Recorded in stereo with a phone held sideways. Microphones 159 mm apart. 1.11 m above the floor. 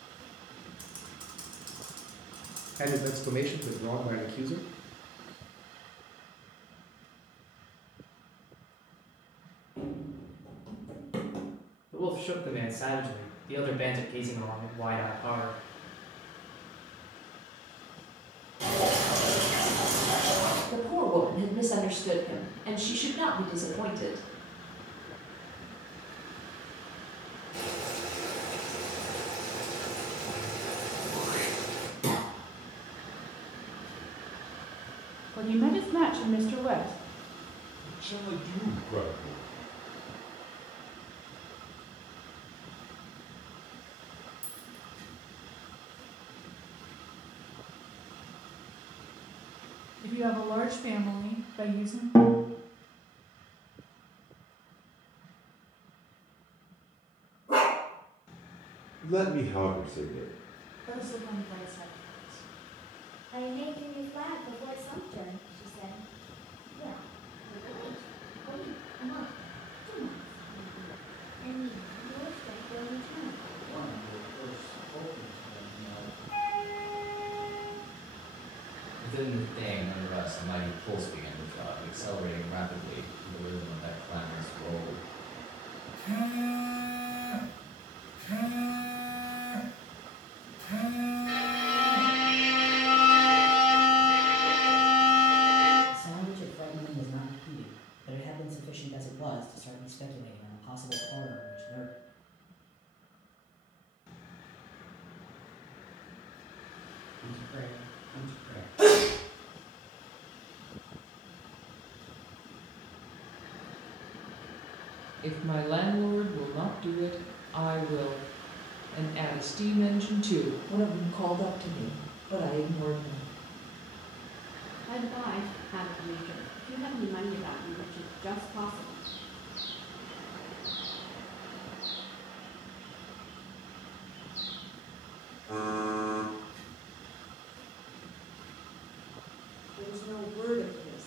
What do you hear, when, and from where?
0.8 s typing on a keyboard: 30° right (ahead or behind), 0.7 m
2.8 s a man speaking: 70° right (ahead or behind), 0.6 m
9.8 s running footsteps: 10° left (ahead or behind), 1.1 m; by 11.5 s 45° left (ahead or behind), 1.8 m
11.9 s a man speaking: 45° left (ahead or behind), 1.9 m
18.6 s dripping: 45° right (ahead or behind), 1.2 m
20.7 s a woman speaking: 50° right (ahead or behind), 1.1 m
27.5 s boiling: 55° left (ahead or behind), 1.4 m
30.9 s throat clearing: 50° right (ahead or behind), 1.0 m
35.4 s a woman speaking: 5° right (ahead or behind), 0.7 m
37.8 s a man speaking: 45° left (ahead or behind), 1.3 m
44.4 s a dropped coin: 35° right (ahead or behind), 0.6 m
50.0 s a woman speaking: 25° right (ahead or behind), 0.5 m
52.1 s a guitar: 25° left (ahead or behind), 0.6 m
57.5 s a dog barking: 35° left (ahead or behind), 2 m
59.0 s a man speaking: 45° left (ahead or behind), 0.5 m
60.9 s a woman speaking: 5° left (ahead or behind), 1.3 m
63.3 s a woman speaking: 40° right (ahead or behind), 1.0 m
66.8 s a woman speaking: 30° left (ahead or behind), 1.1 m
73.5 s a man speaking: 45° left (ahead or behind), 1.7 m
76.3 s a flute: 45° left (ahead or behind), 0.8 m
79.0 s a man speaking: 60° right (ahead or behind), 1.3 m
86.0 s a phone buzzing: 30° left (ahead or behind), 1.5 m
91.3 s a violin: 5° left (ahead or behind), 1.0 m
95.9 s a man speaking: 40° left (ahead or behind), 0.9 m
100.9 s a clink: 5° right (ahead or behind), 1.0 m
107.2 s a man speaking: 25° left (ahead or behind), 1.9 m
108.8 s a sneeze: 5° left (ahead or behind), 1.0 m
115.2 s a woman speaking: 40° right (ahead or behind), 0.7 m
120.7 s a woman speaking: 55° left (ahead or behind), 1.2 m
124.9 s a woman speaking: 25° right (ahead or behind), 0.7 m
129.0 s a bird: 15° left (ahead or behind), 0.9 m
135.5 s typing on a keyboard: 5° left (ahead or behind), 1.9 m
139.8 s a woman speaking: 20° left (ahead or behind), 0.7 m